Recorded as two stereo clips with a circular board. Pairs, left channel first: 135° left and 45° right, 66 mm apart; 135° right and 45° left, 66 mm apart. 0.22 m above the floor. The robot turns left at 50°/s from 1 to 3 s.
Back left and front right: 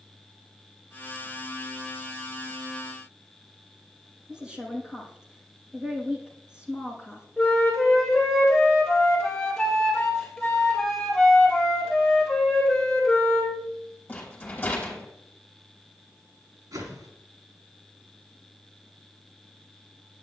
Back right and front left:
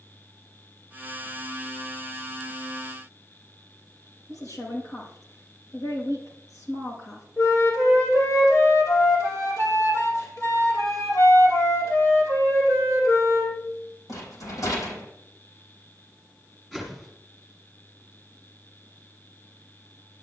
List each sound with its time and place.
4.3 s a woman speaking: 120° right, 5 m
7.4 s a flute: 140° right, 4 m
14.1 s a rattle: 160° right, 3.5 m
16.7 s a whoosh: 55° right, 4 m